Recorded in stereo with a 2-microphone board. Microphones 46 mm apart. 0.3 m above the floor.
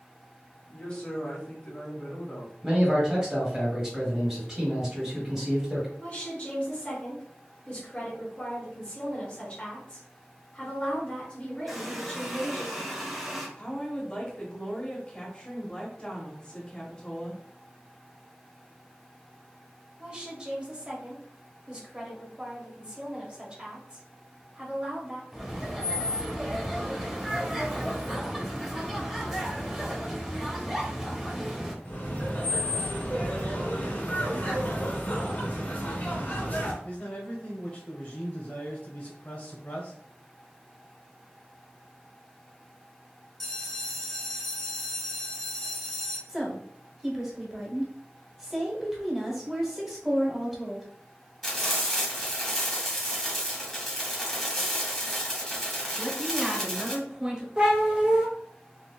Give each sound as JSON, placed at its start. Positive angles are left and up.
{"t": 0.7, "sound": "a man speaking", "side_deg": 25, "distance_m": 1.5}
{"t": 2.6, "sound": "a man speaking", "side_deg": -10, "distance_m": 1.5}
{"t": 6.0, "sound": "a woman speaking", "side_deg": 25, "distance_m": 1.6}
{"t": 11.7, "sound": "a running tap", "side_deg": -5, "distance_m": 0.8}
{"t": 13.6, "sound": "a woman speaking", "side_deg": 20, "distance_m": 0.9}
{"t": 20.0, "sound": "a woman speaking", "side_deg": -25, "distance_m": 0.9}
{"t": 25.3, "sound": "laughter", "side_deg": -10, "distance_m": 0.9}
{"t": 31.9, "sound": "laughter", "side_deg": 35, "distance_m": 1.4}
{"t": 36.8, "sound": "a man speaking", "side_deg": 35, "distance_m": 1.1}
{"t": 43.4, "sound": "a bell", "side_deg": 10, "distance_m": 0.9}
{"t": 46.3, "sound": "a woman speaking", "side_deg": -10, "distance_m": 0.9}
{"t": 51.4, "sound": "frying", "side_deg": 10, "distance_m": 1.4}
{"t": 56.0, "sound": "a woman speaking", "side_deg": -15, "distance_m": 0.9}
{"t": 57.6, "sound": "a cat meowing", "side_deg": -20, "distance_m": 1.2}